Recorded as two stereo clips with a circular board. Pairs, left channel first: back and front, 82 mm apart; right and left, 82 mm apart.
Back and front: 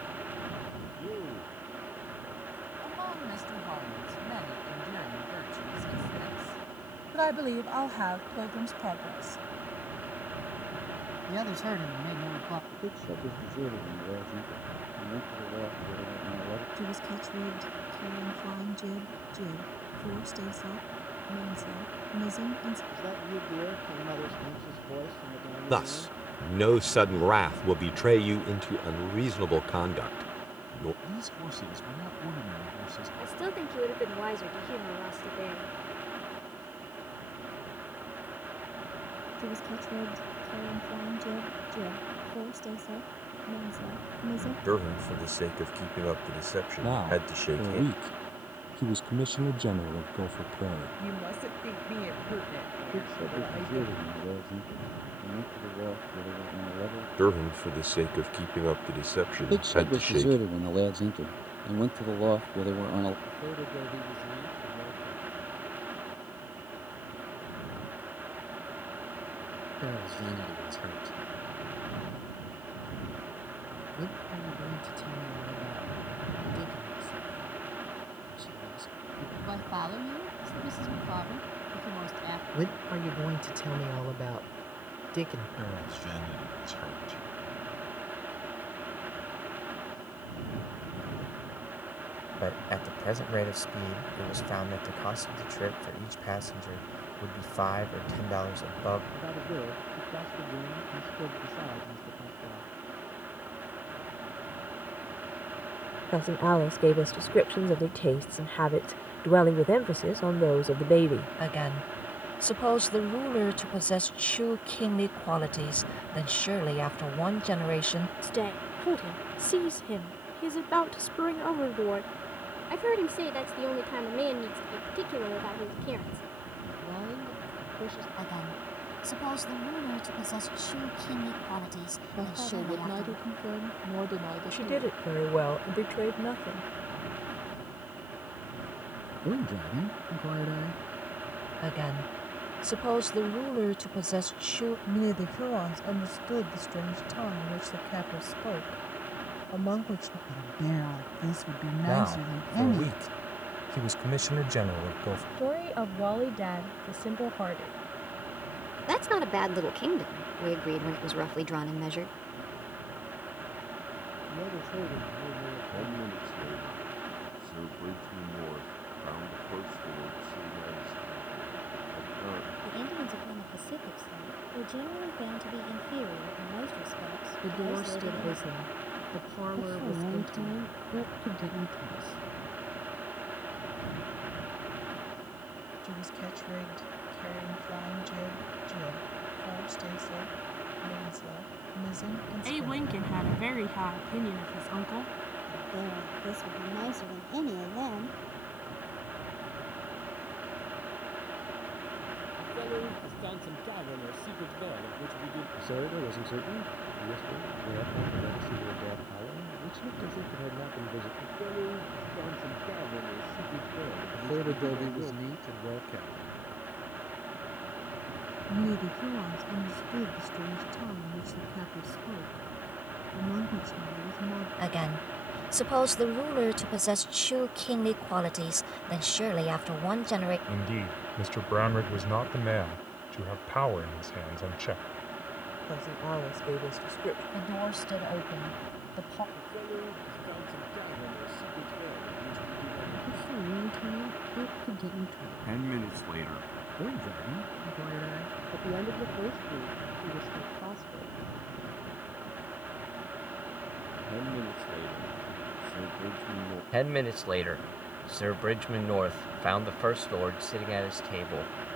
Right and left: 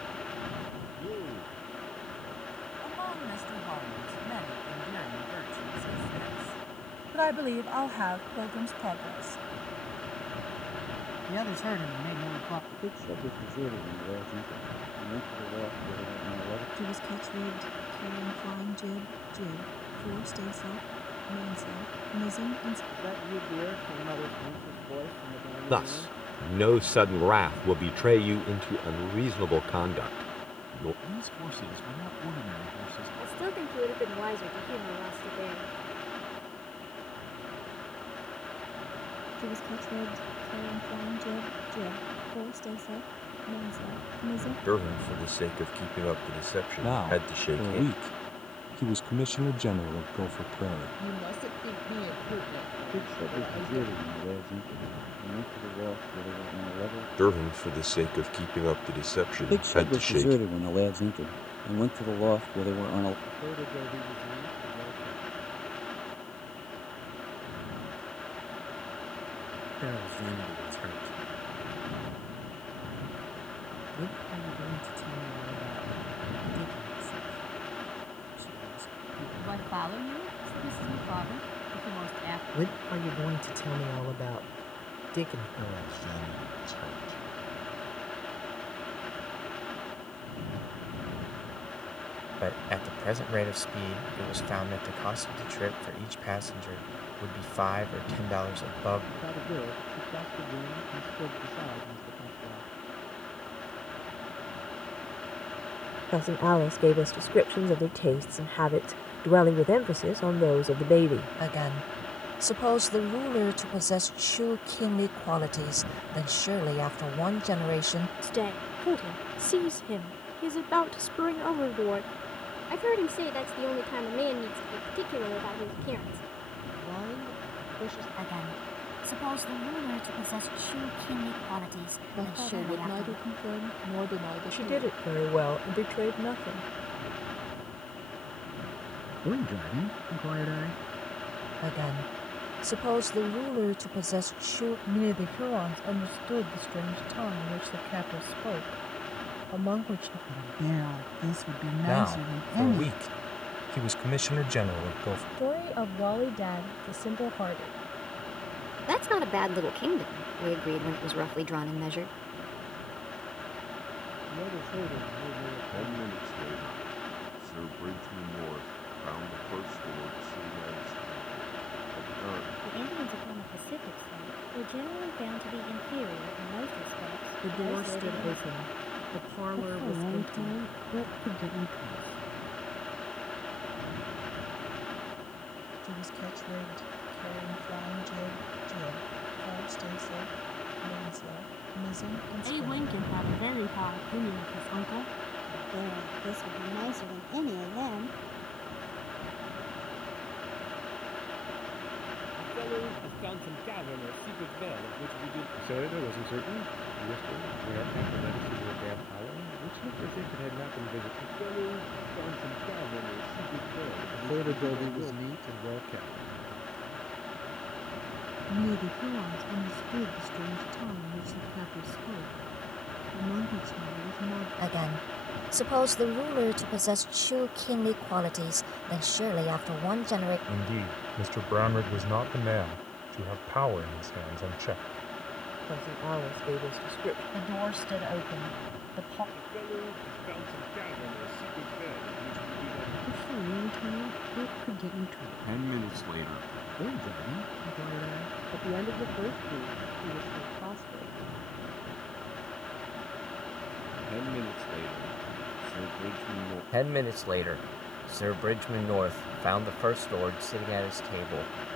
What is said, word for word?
Among Mister Harwood's many endearing virtues is this. But I believe I'll have Pilgrim's Progress. The others heard him and made no reply. The big ship was deserted when the whale's anchored. We went to the wharf to get it on the water. To his catch rigged, carrying flying jib, jib, fore staysail, mainsail, mizzen, and... Is that you, dear? Your mother's anxious voice in the dining room? Thus, no sudden wrath will betray you into unreasonable conduct. Your... These horses were not ordinary horses. I still think you would have been wiser to hear my last rebellion. To his catch rigged, carrying flying jib, jib, fore staysail, mainsail, mizzen. Durham, for the sake of keeping up the deception, now, had to shake hands. He was Commissioner General of Gopher Prairie. You mustn't think me impertinent. Big ship was deserted when the whale's anchored. We went to the wharf where they were on the level. Durham, for the sake of keeping up the deception, Big had to shake. Big ship was deserted when the lads anchored. And went to the loft where they were on a... Carol's vanity was hurt. What are you going to tell me about Dickens? She asked. Do I follow you? said Missus McFarland, with the most apt. What are you going to tell me all about Dickens? Carol's vanity was hurt. But at the present rate of speed, it was found that the cost of the trip for each passenger would be five or ten dollars above. Without a word, he crossed the room and stood beside Mister Pascal. Cousin Alice gave us descriptions of their tastes and habits, dwelling with emphasis on those of the baby. Again, suppose the ruler to possess true kingly qualities, then surely after one generation... Stay, hold him, seize him. He is about to spring overboard. I've heard him say that's the only time a man needs to be particular about his appearance. This is again. Suppose the ruler to possess true kingly qualities. But she would neither confirm nor deny that she did it very well and betrayed nothing. Where are you driving? Inquired I. Again. Suppose the ruler to possess true... Many of the Hurons understood the strange tongue in which the captive spoke, among which... But a barrel, this would be nicer now, than any... For a week. He was Commissioner General of Gopher. Story of Wally Dad, the Simple-Hearted. That's not a bad little kingdom, we agreed when it was roughly drawn and measured. The others heard him. Ten minutes later, Sir Bridgeman North found the postal of Sir Rand's at the Indians upon the Pacific side were generally found to be inferior in most respects. The door stood open. The parlor was empty. What could get in peace? He was catch-rigged, carrying flying jib, jib, fore staysail, mainsail, mizzen, and A. Winkin had a very high opinion of his uncle. There, this would be nicer than any of them. The fellow has found some cavern or secret bed of which we did. Sorry, I wasn't certain. Yesterday, we had not the legacy of a bad hollow, which looked as if it had not been visited. The fellow has found some cavern or secret bed. The third adobe was neat and well kept. Many of the Hurons understood the strange tongue in which the captive spoke, among which there was more. Again, suppose the ruler to possess true kingly qualities, then surely after one generation... Indeed, Mister Brownrigg was not the man to have power in his hands unchecked. Cousin Alice gave us description. The door stood open. The pot... The fellow found some cavern or secret bed of which we did not... The same time, it could get in trouble. Ten minutes later... Where is that, inquired I. At the end of the first week, he was still prostrate. Ten minutes later, Sir Bridgeman North... Ten minutes later, Sir Bridgeman North found the First Lord sitting at his table,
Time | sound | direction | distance
1.0 | a man speaking | 70° right | ?
2.8 | a woman speaking | 35° right | ?
7.1 | a woman speaking | 35° left | ?
11.3 | a man speaking | 40° right | ?
12.7 | a man speaking | 35° right | ?
16.8 | a woman speaking | 45° right | ?
22.9 | a man speaking | 30° left | ?
25.7 | a man speaking | 75° left | ?
31.0 | a man speaking | 20° right | ?
33.2 | a woman speaking | 75° left | ?
39.4 | a woman speaking | 45° right | ?
44.6 | a man speaking | 35° right | ?
46.8 | a man speaking | 10° right | ?
51.0 | a woman speaking | 65° right | ?
52.8 | a man speaking | 10° left | ?
57.2 | a man speaking | 20° right | ?
59.4 | a man speaking | 35° right | ?
63.2 | a man speaking | 20° left | ?
69.8 | a man speaking | 30° left | ?
74.0 | a man speaking | 30° left | ?
79.4 | a woman speaking | 25° left | ?
82.5 | a man speaking | 60° right | ?
85.6 | a man speaking | 85° right | ?
92.4 | a man speaking | 170° left | ?
99.1 | a man speaking | 50° right | ?
106.1 | a woman speaking | 125° right | ?
111.4 | a woman speaking | 115° right | ?
118.2 | a woman speaking | 140° right | ?
122.7 | a woman speaking | 50° right | ?
126.8 | a man speaking | 10° left | ?
128.2 | a woman speaking | 155° left | ?
132.2 | a woman speaking | 45° left | ?
134.5 | a woman speaking | 135° right | ?
139.2 | a man speaking | 15° left | ?
141.6 | a woman speaking | 75° left | ?
144.9 | a woman speaking | 150° left | ?
150.3 | a woman speaking | 135° left | ?
151.9 | a man speaking | 10° right | ?
155.4 | a woman speaking | 75° right | ?
158.9 | a woman speaking | 55° left | ?
164.3 | a man speaking | 40° left | ?
165.7 | a man speaking | 5° left | ?
172.7 | a woman speaking | 20° left | ?
177.4 | a woman speaking | 30° left | ?
179.6 | a woman speaking | 20° right | ?
185.8 | a woman speaking | 80° right | ?
192.4 | a woman speaking | 90° right | ?
195.5 | a woman speaking | 45° left | ?
202.4 | a man speaking | 20° right | ?
205.6 | a man speaking | 20° left | ?
211.2 | a man speaking | 50° right | ?
214.1 | a man speaking | 45° left | ?
218.5 | a woman speaking | 45° left | ?
224.6 | a woman speaking | 80° left | ?
230.5 | a man speaking | 100° left | ?
235.7 | a woman speaking | 145° left | ?
237.3 | a woman speaking | 165° left | ?
239.3 | a man speaking | 15° right | ?
243.1 | a woman speaking | 10° left | ?
245.5 | a man speaking | 55° left | ?
246.8 | a man speaking | 60° right | ?
248.5 | a woman speaking | 30° left | ?
254.1 | a man speaking | 5° right | ?
256.7 | a man speaking | 75° left | ?